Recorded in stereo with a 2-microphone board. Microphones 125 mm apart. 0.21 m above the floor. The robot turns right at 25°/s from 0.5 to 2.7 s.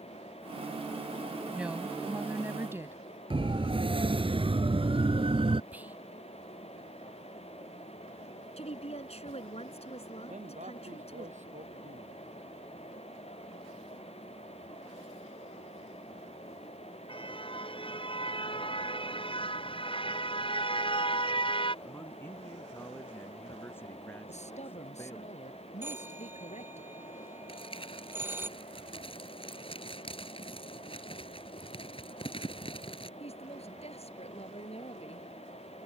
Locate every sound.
1.5 s a woman speaking: 10° right (ahead or behind); by 3.0 s 20° right (ahead or behind)
3.3 s a siren: 45° right (ahead or behind); by 5.6 s 50° right (ahead or behind)
5.7 s whispering: 10° right (ahead or behind)
8.6 s a woman speaking: 60° left (ahead or behind)
10.3 s a man speaking: 75° right (ahead or behind)
17.1 s a car horn: 45° left (ahead or behind)
21.9 s a man speaking: 20° left (ahead or behind)
24.3 s a man speaking: 70° left (ahead or behind)
25.8 s a phone ringing: 20° right (ahead or behind)
27.5 s crumpling: 50° left (ahead or behind)
33.2 s a woman speaking: 55° left (ahead or behind)